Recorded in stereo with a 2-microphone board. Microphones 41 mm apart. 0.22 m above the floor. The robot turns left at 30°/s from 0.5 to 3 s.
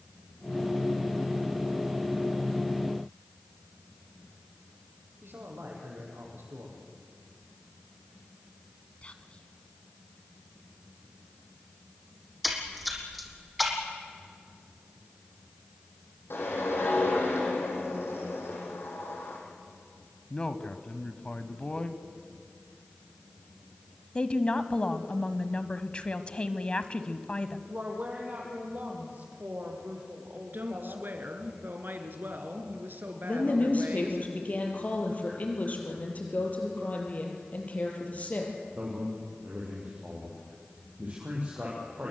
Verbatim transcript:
He saw a light under an office door. No, Captain, replied the boy. They do not belong among the number who trail tamely after you, either. You are wearing out your lungs, poor, brutal old Don't fella. swear, though might as well. He was so bad. Then the newspapers ways. began calling for English women to go to the Crimea and care for the sick. Don't know. Everything's all Miss Creed Scott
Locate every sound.
5.2 s a man speaking: 75° right (ahead or behind), 8 m
9.0 s whispering: 30° left (ahead or behind), 2 m
12.4 s a splash: centre (ahead or behind), 4 m
16.3 s a whoosh: 80° left, 6 m
20.3 s a man speaking: 25° left (ahead or behind), 1.3 m
24.1 s a woman speaking: 25° left (ahead or behind), 1.2 m
27.7 s a woman speaking: 45° right (ahead or behind), 6.5 m
30.5 s a woman speaking: 55° right (ahead or behind), 3 m
33.2 s a woman speaking: 40° left (ahead or behind), 5 m
38.8 s a man speaking: 35° right (ahead or behind), 6.5 m